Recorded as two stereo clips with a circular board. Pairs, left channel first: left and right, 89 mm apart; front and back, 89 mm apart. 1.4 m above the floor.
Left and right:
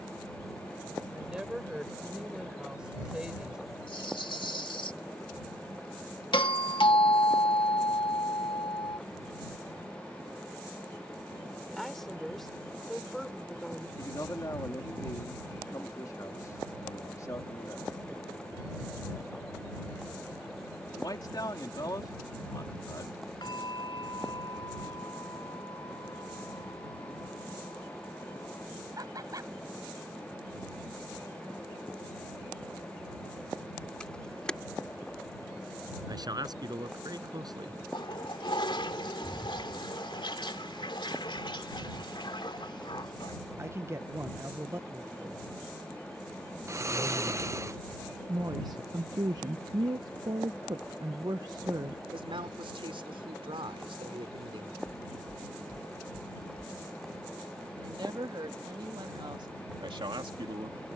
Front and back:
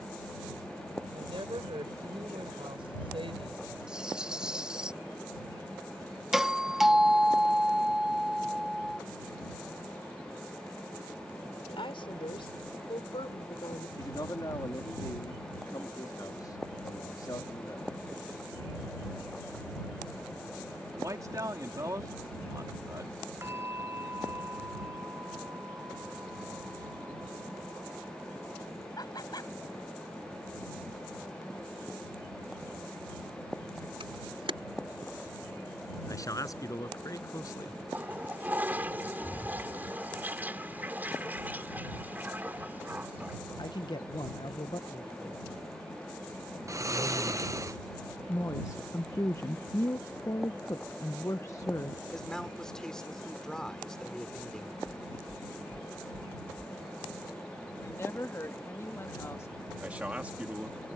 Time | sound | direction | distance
1.1 | a woman speaking | 170° right | ?
3.9 | a rattle | 100° left | ?
6.3 | a doorbell | 95° left | ?
11.7 | a woman speaking | 5° left | ?
14.0 | a man speaking | 40° left | ?
20.9 | a man speaking | 130° left | ?
23.4 | a bell | 120° left | ?
29.0 | laughter | 45° right | ?
34.0 | a camera shutter | 170° left | ?
36.1 | a man speaking | 50° right | ?
37.9 | a toilet flushing | 110° left | ?
43.6 | a man speaking | 30° right | ?
46.7 | snoring | 140° right | ?
48.3 | a woman speaking | 55° right | ?
52.1 | a man speaking | 85° right | ?
54.9 | knocking | 105° left | ?
57.8 | a woman speaking | 60° right | ?
59.8 | a man speaking | 105° right | ?